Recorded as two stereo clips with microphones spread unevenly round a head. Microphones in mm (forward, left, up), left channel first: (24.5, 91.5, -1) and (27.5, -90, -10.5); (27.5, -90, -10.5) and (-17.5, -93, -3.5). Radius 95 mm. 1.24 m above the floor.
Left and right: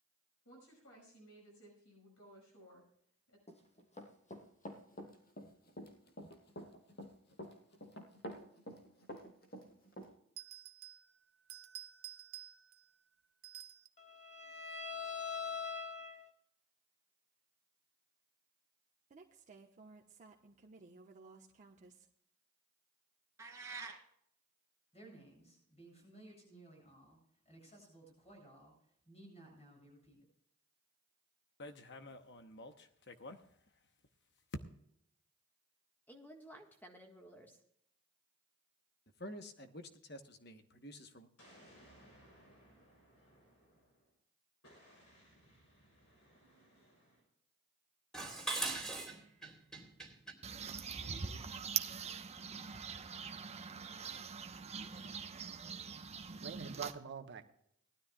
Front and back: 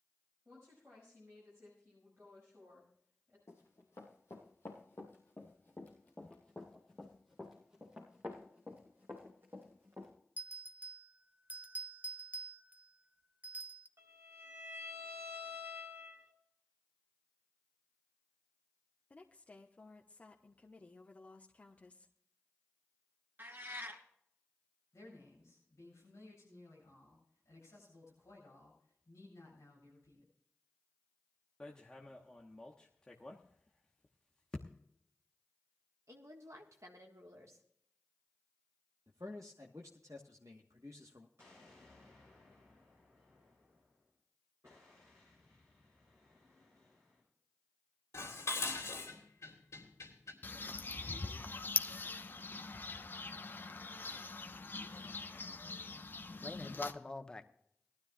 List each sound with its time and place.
0.5 s a woman speaking: 100° left, 5.5 m
3.5 s running footsteps: 40° left, 3 m; by 10.1 s 135° left, 3.5 m
10.4 s a bell: 115° right, 0.7 m
14.0 s a violin: 145° left, 1.5 m
19.1 s a woman speaking: 45° right, 1.1 m
23.4 s a cat meowing: 165° right, 2.0 m
24.9 s a man speaking: 35° left, 8 m
31.6 s hammering: 85° left, 0.9 m
36.1 s a woman speaking: 170° left, 1.6 m
39.1 s a man speaking: 135° left, 1.1 m
41.4 s an explosion: 115° left, 7 m
48.1 s dishes clattering: 5° left, 3.5 m
50.4 s a bird: 35° right, 1.0 m
56.4 s a man speaking: 65° right, 1.2 m